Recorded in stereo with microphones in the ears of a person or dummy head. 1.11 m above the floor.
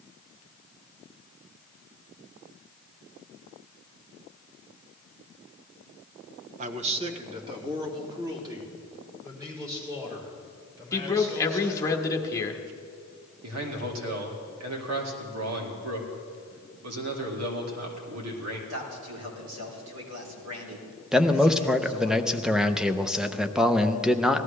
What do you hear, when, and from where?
6.6 s a man speaking: 40° right (ahead or behind), 0.9 m; by 11.9 s 15° right (ahead or behind), 6.5 m
10.9 s a man speaking: 15° left (ahead or behind), 1.3 m
13.4 s a man speaking: 80° right, 2 m
18.7 s a man speaking: 85° right, 3.5 m
21.1 s a man speaking: centre (ahead or behind), 0.7 m